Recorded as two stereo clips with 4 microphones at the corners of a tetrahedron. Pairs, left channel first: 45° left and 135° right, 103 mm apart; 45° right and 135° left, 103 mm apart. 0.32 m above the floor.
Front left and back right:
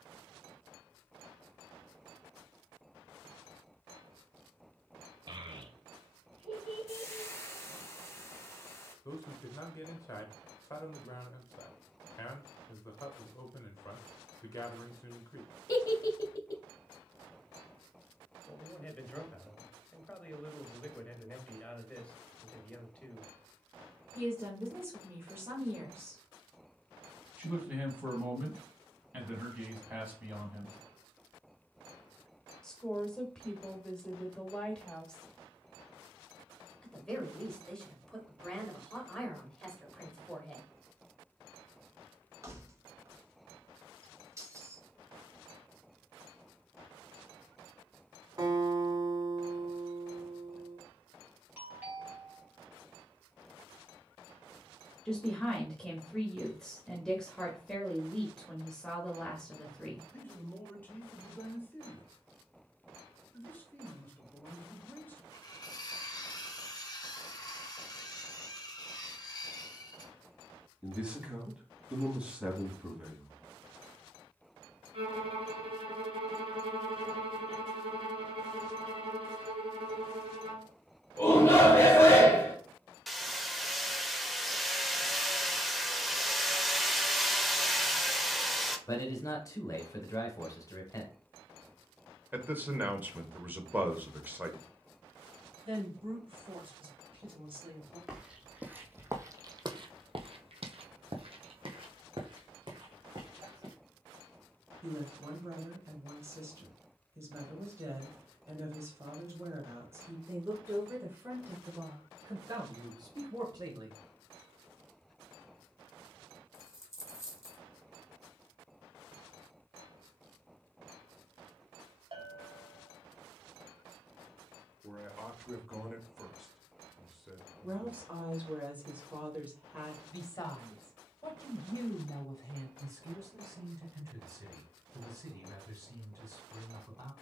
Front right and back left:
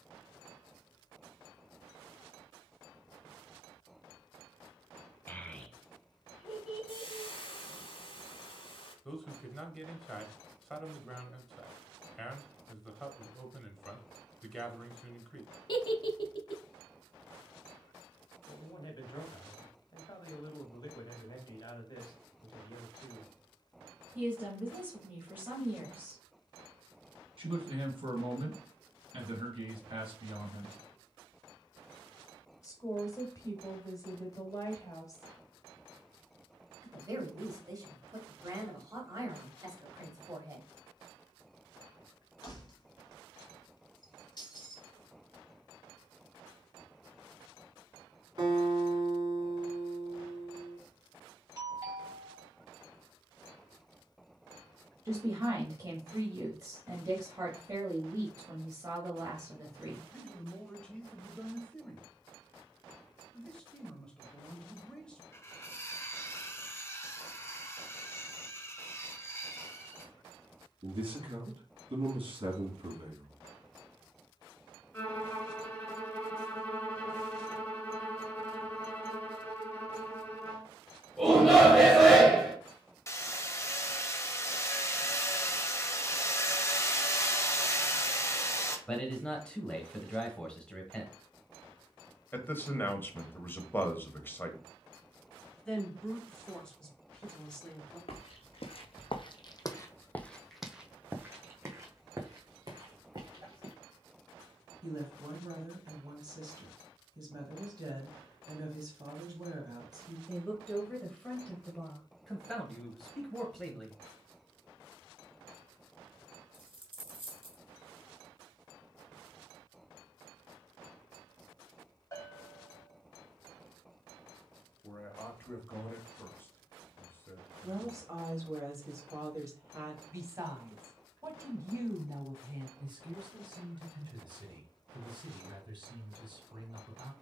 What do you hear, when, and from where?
5.3 s a child speaking: 105° right, 0.7 m; by 7.3 s 150° right, 1.6 m
6.9 s frying: 15° right, 0.9 m
9.1 s a man speaking: 40° left, 1.2 m
15.7 s a giggle: 10° right, 0.7 m
18.5 s a man speaking: 30° right, 1.2 m
24.1 s a woman speaking: 170° right, 1.6 m
27.4 s a man speaking: 155° left, 2.5 m
32.6 s a woman speaking: 35° right, 1.6 m
36.8 s a woman speaking: 125° left, 1.7 m
42.4 s keys jangling: 80° right, 1.1 m
48.4 s a guitar: straight behind, 3 m
51.6 s a doorbell: 160° left, 2.5 m
55.0 s a woman speaking: 125° left, 1.1 m
60.1 s a man speaking: 20° left, 1.5 m
65.3 s cutlery clinking: 10° left, 0.8 m
70.8 s a man speaking: 145° left, 1.9 m
74.9 s a violin: 115° right, 3 m
81.2 s a shout: 45° left, 1.6 m
83.1 s hammering: 45° right, 0.7 m
88.9 s a man speaking: 30° left, 1.3 m
92.3 s a man speaking: 85° right, 0.9 m
95.7 s a woman speaking: 125° right, 2.5 m
98.1 s footsteps: 50° right, 1.2 m; by 103.7 s straight behind, 2 m
104.8 s a woman speaking: 170° left, 2 m
110.3 s a woman speaking: 110° right, 1.1 m
112.3 s a man speaking: 130° right, 1.4 m
116.5 s a dropped coin: 105° left, 1.8 m
122.1 s a bell: 105° right, 0.9 m
124.8 s a man speaking: 50° right, 1.0 m
127.6 s a woman speaking: 160° left, 1.4 m
130.1 s a woman speaking: 85° left, 1.3 m
132.8 s a man speaking: 170° left, 3 m